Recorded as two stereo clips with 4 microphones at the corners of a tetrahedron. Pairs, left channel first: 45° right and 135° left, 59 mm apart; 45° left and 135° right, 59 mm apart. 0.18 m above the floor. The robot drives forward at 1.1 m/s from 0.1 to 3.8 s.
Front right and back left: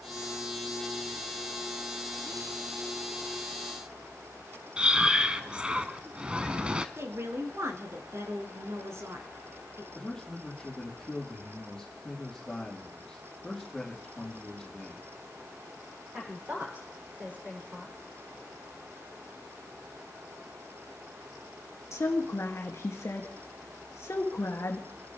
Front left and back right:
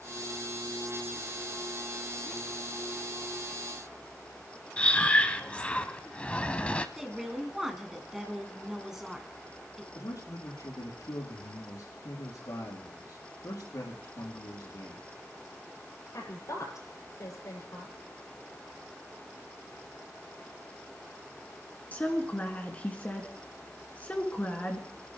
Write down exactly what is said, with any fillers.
They really wanted it, that old Noah's Ark. The first literature that appealed to him was Plato's dialogues, first read at twenty years of age. Happy thought, says Grandpa. So glad, he said. So glad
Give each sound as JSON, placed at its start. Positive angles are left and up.
{"t": 4.8, "sound": "breathing", "azimuth_deg": 85, "distance_m": 0.7}
{"t": 7.0, "sound": "a woman speaking", "azimuth_deg": 145, "distance_m": 1.6}
{"t": 9.9, "sound": "a man speaking", "azimuth_deg": 35, "distance_m": 4.5}
{"t": 16.1, "sound": "a woman speaking", "azimuth_deg": 70, "distance_m": 7.0}
{"t": 21.9, "sound": "a woman speaking", "azimuth_deg": -15, "distance_m": 2.0}